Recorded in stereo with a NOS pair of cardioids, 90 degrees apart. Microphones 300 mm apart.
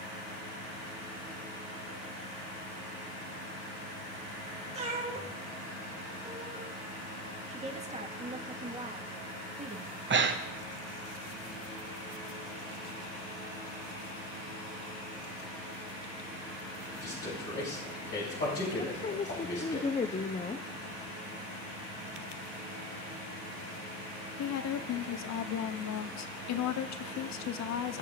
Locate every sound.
4.7 s a cat meowing: 20° right, 4 m
7.5 s a woman speaking: 25° right, 2.5 m
10.1 s breathing: 40° right, 1.4 m
17.0 s a man speaking: 35° left, 8.5 m
18.8 s a woman speaking: 25° left, 1.1 m
24.4 s a woman speaking: 65° left, 1.1 m